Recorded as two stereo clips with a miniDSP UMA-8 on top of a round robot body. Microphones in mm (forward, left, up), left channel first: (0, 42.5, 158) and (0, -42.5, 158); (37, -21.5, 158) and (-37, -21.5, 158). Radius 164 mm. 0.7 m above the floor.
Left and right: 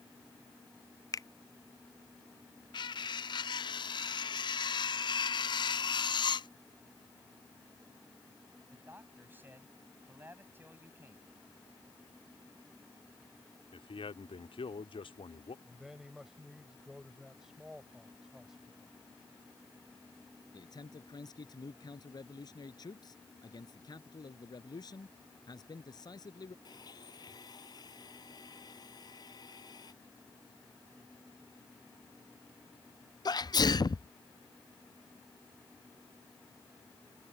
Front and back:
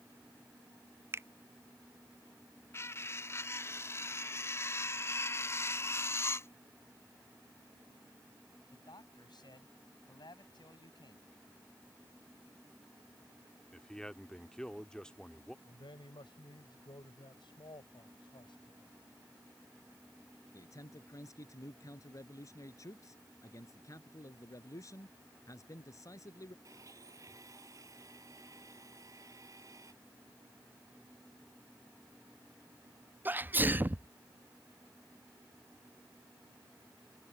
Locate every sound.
1.1 s a finger snap: 130° left
2.7 s cutlery clinking: 55° left
8.7 s a man speaking: 20° right
13.7 s a man speaking: 80° left
15.7 s a man speaking: 5° right
20.5 s a man speaking: 50° left
26.6 s a blender: 135° left
33.2 s a sneeze: 120° left